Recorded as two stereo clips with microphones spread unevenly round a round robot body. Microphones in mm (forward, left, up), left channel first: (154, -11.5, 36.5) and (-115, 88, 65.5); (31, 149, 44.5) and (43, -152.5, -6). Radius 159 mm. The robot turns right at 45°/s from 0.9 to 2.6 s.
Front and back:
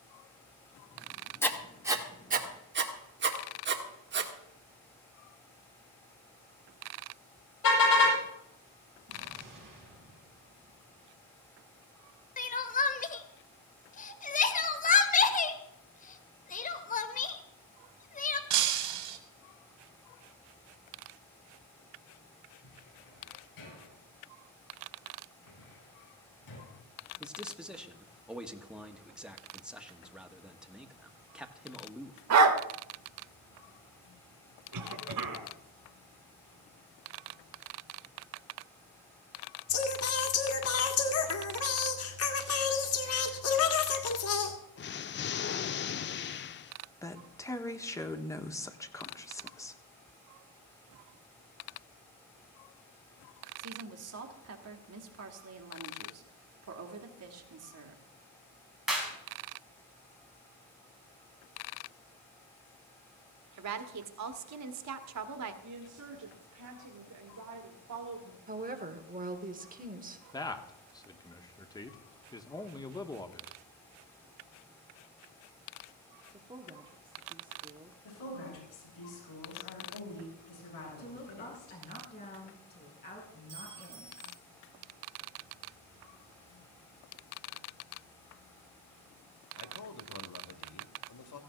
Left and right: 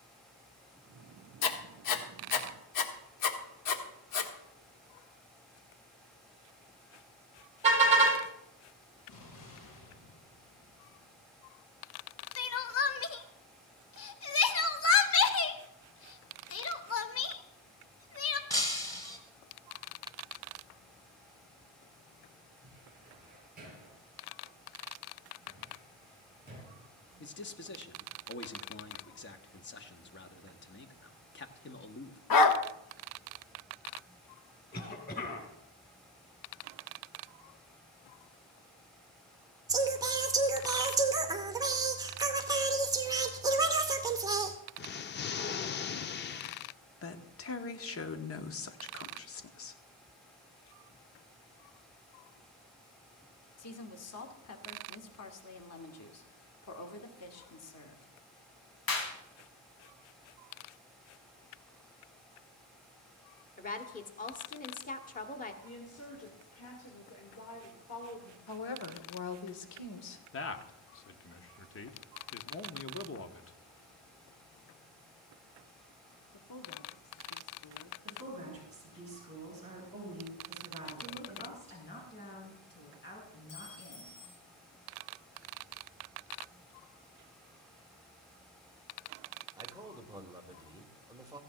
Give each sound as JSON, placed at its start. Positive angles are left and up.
{"t": 1.4, "sound": "writing", "azimuth_deg": 55, "distance_m": 1.6}
{"t": 7.6, "sound": "a car horn", "azimuth_deg": -20, "distance_m": 9.5}
{"t": 9.1, "sound": "an explosion", "azimuth_deg": 110, "distance_m": 7.0}
{"t": 12.4, "sound": "crying", "azimuth_deg": 45, "distance_m": 1.1}
{"t": 18.5, "sound": "breaking glass", "azimuth_deg": 175, "distance_m": 1.4}
{"t": 22.6, "sound": "a cupboard door", "azimuth_deg": -25, "distance_m": 8.0}
{"t": 27.2, "sound": "a man speaking", "azimuth_deg": 65, "distance_m": 1.2}
{"t": 32.3, "sound": "a dog barking", "azimuth_deg": 125, "distance_m": 1.0}
{"t": 34.7, "sound": "a cough", "azimuth_deg": 160, "distance_m": 3.0}
{"t": 39.7, "sound": "singing", "azimuth_deg": -20, "distance_m": 1.9}
{"t": 44.8, "sound": "an explosion", "azimuth_deg": 30, "distance_m": 0.6}
{"t": 47.0, "sound": "a woman speaking", "azimuth_deg": 50, "distance_m": 1.3}
{"t": 53.6, "sound": "a woman speaking", "azimuth_deg": 130, "distance_m": 2.0}
{"t": 58.9, "sound": "a clap", "azimuth_deg": 70, "distance_m": 4.0}
{"t": 63.6, "sound": "a woman speaking", "azimuth_deg": 160, "distance_m": 1.4}
{"t": 65.6, "sound": "a woman speaking", "azimuth_deg": 140, "distance_m": 2.0}
{"t": 68.5, "sound": "a woman speaking", "azimuth_deg": 95, "distance_m": 1.7}
{"t": 70.3, "sound": "a man speaking", "azimuth_deg": 50, "distance_m": 1.2}
{"t": 76.3, "sound": "a woman speaking", "azimuth_deg": 85, "distance_m": 1.4}
{"t": 78.0, "sound": "a woman speaking", "azimuth_deg": -20, "distance_m": 9.0}
{"t": 81.0, "sound": "a woman speaking", "azimuth_deg": 35, "distance_m": 6.5}
{"t": 83.5, "sound": "a clink", "azimuth_deg": 110, "distance_m": 5.0}
{"t": 89.6, "sound": "a man speaking", "azimuth_deg": -15, "distance_m": 2.0}